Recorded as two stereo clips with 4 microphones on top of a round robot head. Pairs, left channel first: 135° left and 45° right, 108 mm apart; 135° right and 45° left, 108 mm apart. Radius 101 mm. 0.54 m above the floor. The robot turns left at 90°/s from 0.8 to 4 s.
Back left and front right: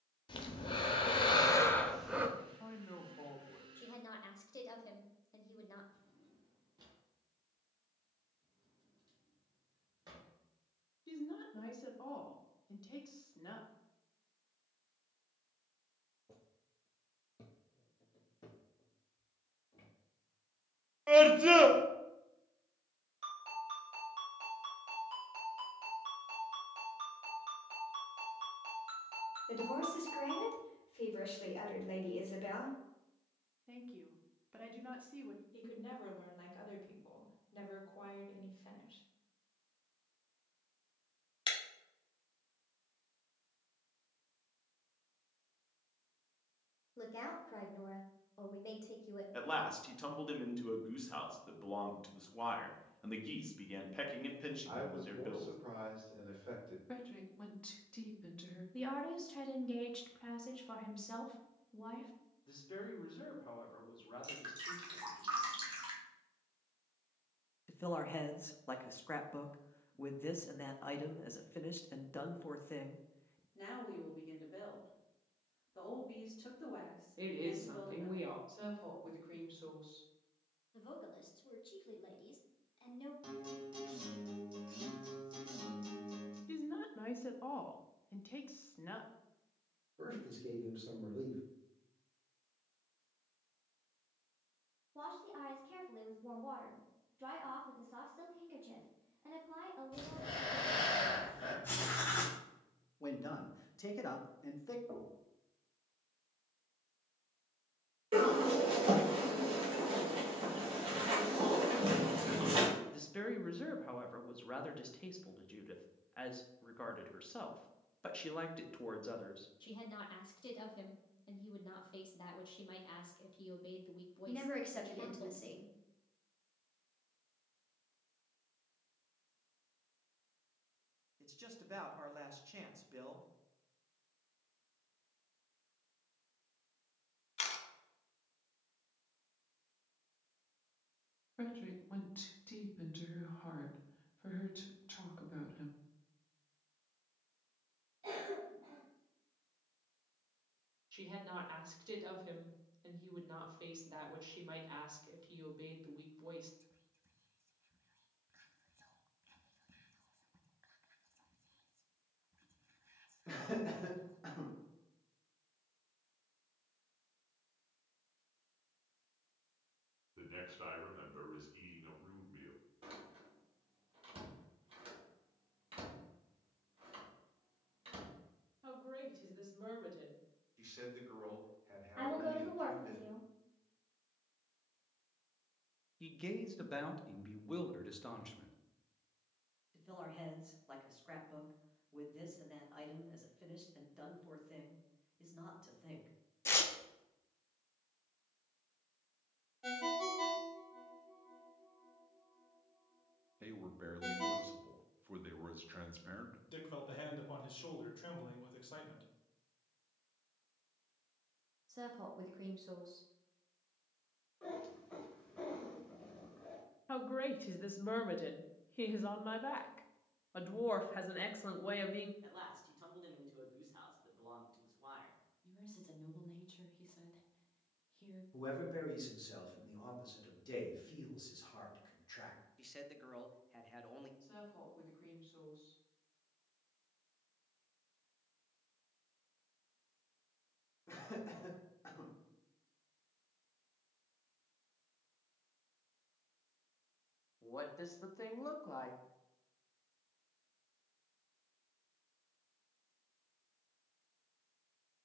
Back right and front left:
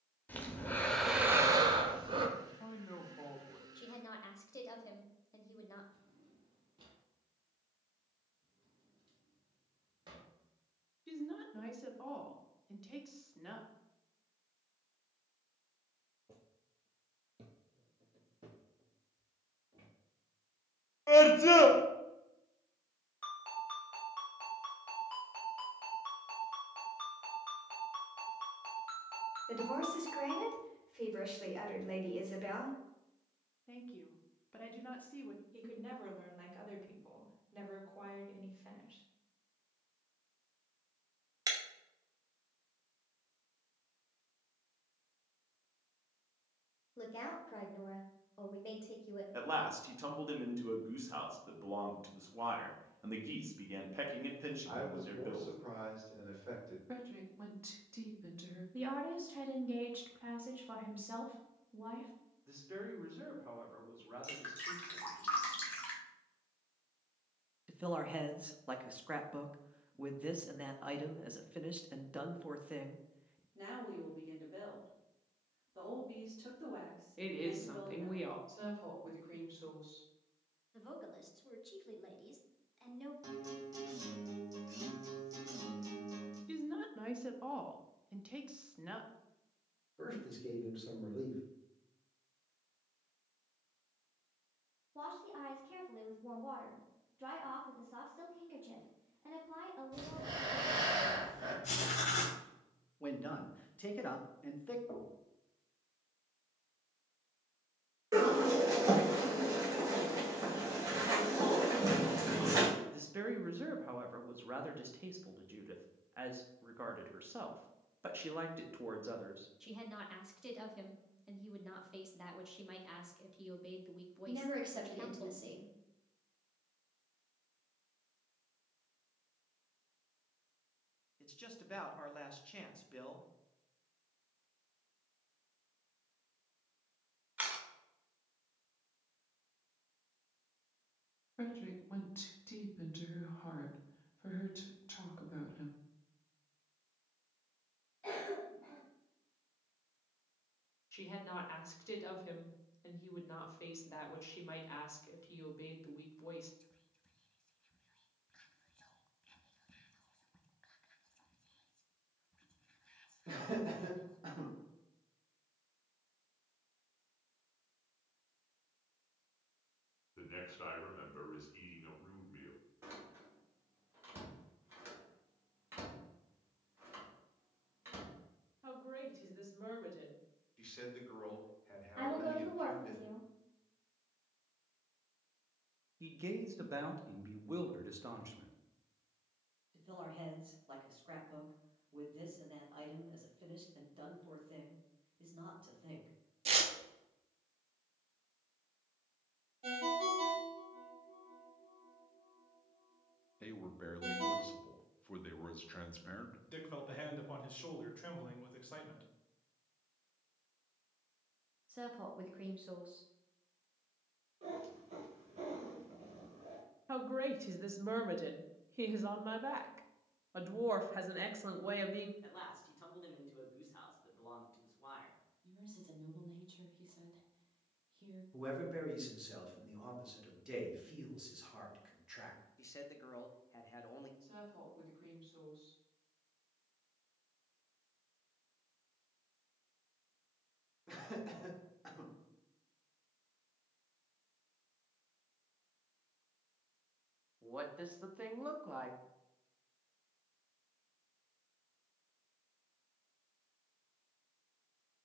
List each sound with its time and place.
0.3 s breathing: 155° left, 0.7 m; by 2.3 s 25° left, 0.7 m
2.4 s a man speaking: 130° right, 0.9 m; by 3.6 s 115° left, 0.9 m
3.8 s a woman speaking: 160° right, 0.9 m; by 5.8 s 175° left, 0.9 m
5.9 s a drawer: straight ahead, 1.3 m
11.1 s a woman speaking: 135° left, 1.1 m
16.3 s footsteps: 5° right, 0.5 m; by 20.0 s 95° left, 2 m
21.1 s a scream: 110° right, 0.7 m
23.2 s a ringtone: 60° right, 2 m
29.5 s a woman speaking: 125° left, 1.6 m
33.7 s a woman speaking: 90° right, 0.9 m
35.5 s a woman speaking: 120° left, 1.7 m
41.5 s breaking glass: 95° left, 0.9 m
47.0 s a woman speaking: 175° left, 0.8 m
49.3 s a man speaking: 60° left, 1.0 m
54.6 s a man speaking: 10° right, 1.7 m
56.9 s a woman speaking: 70° left, 1.2 m
58.7 s a woman speaking: 65° left, 1.3 m
62.5 s a woman speaking: 105° left, 1.6 m
64.2 s dripping: 65° right, 1.5 m
67.7 s a man speaking: 100° left, 0.7 m
73.5 s a woman speaking: 95° left, 1.4 m
77.2 s a woman speaking: 45° right, 0.9 m
78.5 s a woman speaking: 10° right, 2.5 m
80.7 s a woman speaking: 135° left, 1.1 m
83.2 s a guitar: 10° right, 1.3 m
86.5 s a woman speaking: 105° left, 0.7 m
90.0 s a man speaking: 45° right, 2.5 m
95.0 s a woman speaking: straight ahead, 1.3 m
99.9 s breathing: 95° left, 1.1 m
101.6 s writing: 150° right, 0.5 m
103.0 s a man speaking: 160° left, 0.8 m
104.9 s knocking: 80° right, 1.3 m
108.1 s a bird: 15° right, 1.8 m
112.9 s a woman speaking: 70° left, 0.7 m
119.6 s a woman speaking: 125° left, 0.8 m
124.3 s a woman speaking: 60° left, 1.3 m
131.2 s a man speaking: 65° right, 0.8 m
137.4 s a camera shutter: 120° left, 0.6 m
141.4 s a woman speaking: 170° right, 1.3 m
148.0 s a cough: 60° right, 2.5 m
150.9 s a woman speaking: 80° right, 1.0 m
156.6 s whispering: 65° right, 0.6 m
163.3 s laughter: 50° left, 1.4 m
170.2 s a man speaking: 75° right, 1.8 m
172.8 s a door slam: 20° right, 1.7 m
178.6 s a woman speaking: 10° right, 1.4 m
180.6 s a man speaking: 60° right, 1.5 m
182.0 s a woman speaking: 15° left, 1.3 m
186.0 s a man speaking: 55° left, 0.8 m
189.7 s a man speaking: 35° left, 1.6 m
196.4 s tearing paper: 70° left, 0.5 m
199.6 s a ringtone: 45° left, 1.1 m
203.4 s a man speaking: 80° right, 0.7 m
206.5 s a man speaking: 150° left, 1.1 m
211.7 s a woman speaking: 25° right, 0.7 m
214.4 s a cat meowing: 55° left, 1.2 m
216.9 s a woman speaking: 80° left, 0.7 m
222.2 s a man speaking: 75° right, 2 m
225.4 s a woman speaking: 60° left, 1.2 m
228.3 s a man speaking: 125° left, 1.5 m
232.6 s a man speaking: 135° right, 0.7 m
234.2 s a woman speaking: 85° left, 2 m
240.9 s laughter: 130° left, 1.3 m
247.4 s a woman speaking: 110° left, 0.8 m